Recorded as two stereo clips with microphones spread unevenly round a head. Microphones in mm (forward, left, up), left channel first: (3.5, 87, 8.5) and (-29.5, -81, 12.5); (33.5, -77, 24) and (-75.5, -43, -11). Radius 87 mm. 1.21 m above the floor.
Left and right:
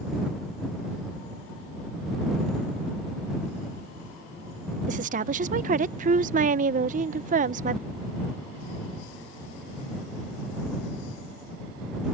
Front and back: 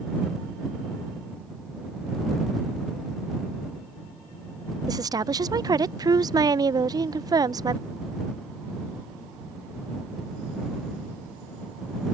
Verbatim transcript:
This establishes my credit, proves my amiability, and confirms my...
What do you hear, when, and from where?
4.9 s a woman speaking: 145° right